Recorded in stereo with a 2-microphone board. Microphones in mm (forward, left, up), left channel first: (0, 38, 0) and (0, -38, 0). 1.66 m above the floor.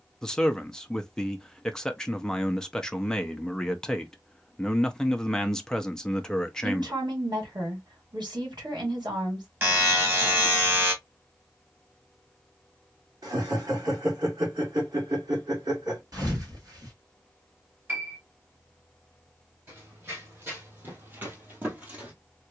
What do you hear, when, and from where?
0.2 s a man speaking: 10° left (ahead or behind), 0.6 m
6.6 s a woman speaking: 65° right (ahead or behind), 2.5 m
9.6 s a buzzer: 25° right (ahead or behind), 1.6 m
13.2 s laughter: 50° right (ahead or behind), 2 m
16.1 s a thud: 50° right (ahead or behind), 2 m
17.9 s a piano: 30° right (ahead or behind), 2.5 m
19.7 s running footsteps: 25° right (ahead or behind), 2.5 m; by 22.1 s 15° right (ahead or behind), 1.8 m